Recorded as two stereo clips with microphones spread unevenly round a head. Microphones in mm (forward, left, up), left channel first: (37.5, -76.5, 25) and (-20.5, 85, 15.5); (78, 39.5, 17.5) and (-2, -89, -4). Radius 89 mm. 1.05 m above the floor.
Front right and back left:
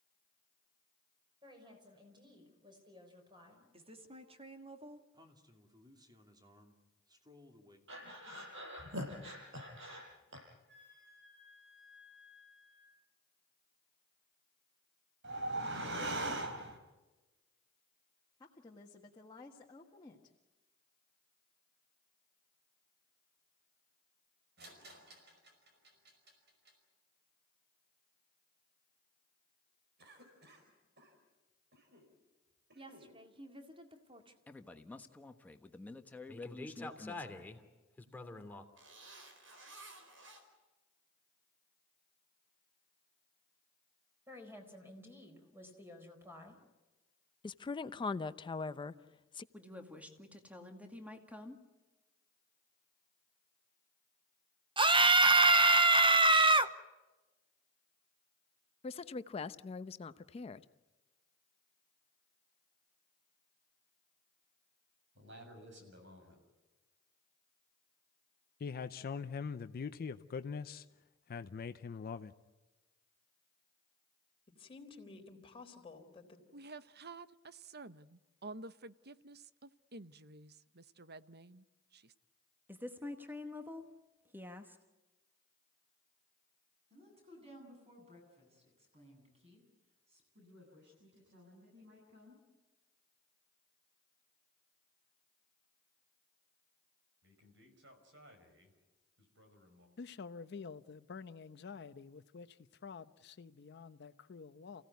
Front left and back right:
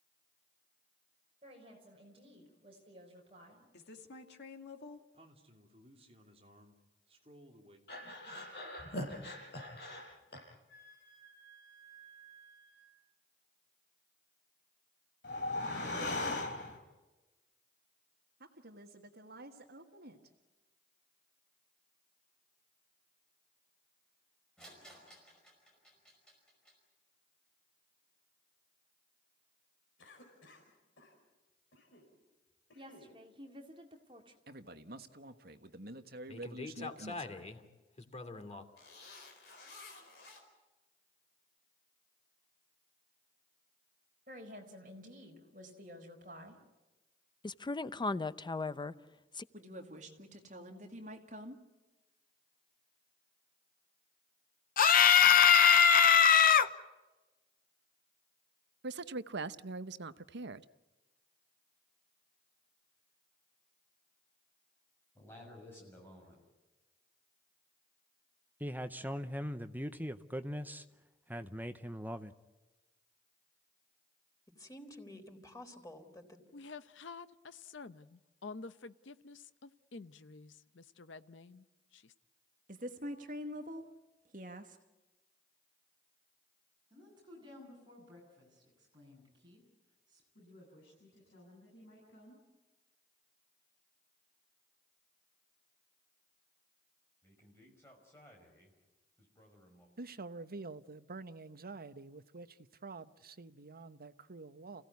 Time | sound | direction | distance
1.4 | a woman speaking | 175° left | 6 m
3.7 | a woman speaking | 55° left | 2.5 m
5.1 | a man speaking | straight behind | 3 m
7.9 | breathing | 90° left | 6 m
10.7 | a flute | 135° left | 6 m
15.2 | a whoosh | 90° left | 3 m
18.4 | a woman speaking | 140° right | 1.7 m
24.6 | a rattle | 145° left | 5.5 m
30.0 | a cough | 80° left | 5 m
32.8 | a woman speaking | 175° left | 2 m
34.5 | a man speaking | 150° right | 1.3 m
36.3 | a man speaking | 10° left | 2.5 m
38.8 | a zipper | 100° left | 4.5 m
44.3 | a woman speaking | 170° right | 4.5 m
47.4 | a woman speaking | 5° right | 0.8 m
49.5 | a woman speaking | 170° right | 2.5 m
54.8 | a scream | 60° left | 1.0 m
58.8 | a woman speaking | 130° right | 0.7 m
65.2 | a man speaking | 135° left | 7.5 m
68.6 | a man speaking | 50° right | 0.8 m
74.5 | a woman speaking | 10° right | 4 m
76.5 | a woman speaking | 80° left | 0.8 m
82.7 | a woman speaking | 170° right | 1.1 m
86.9 | a woman speaking | 170° left | 8.5 m
90.3 | a woman speaking | 85° left | 8.5 m
97.2 | a man speaking | 135° left | 5 m
100.0 | a man speaking | 100° right | 0.9 m